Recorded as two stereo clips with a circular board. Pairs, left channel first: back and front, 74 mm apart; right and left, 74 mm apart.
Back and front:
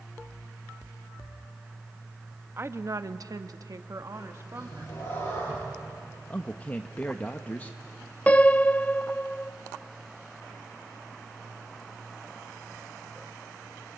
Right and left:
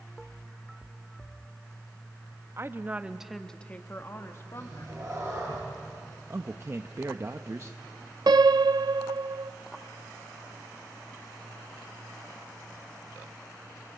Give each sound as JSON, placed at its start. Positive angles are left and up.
{"t": 2.6, "sound": "a woman speaking", "azimuth_deg": 45, "distance_m": 0.9}
{"t": 4.5, "sound": "a cat meowing", "azimuth_deg": 140, "distance_m": 9.5}
{"t": 6.3, "sound": "a man speaking", "azimuth_deg": 120, "distance_m": 0.8}
{"t": 8.3, "sound": "a piano", "azimuth_deg": 110, "distance_m": 0.5}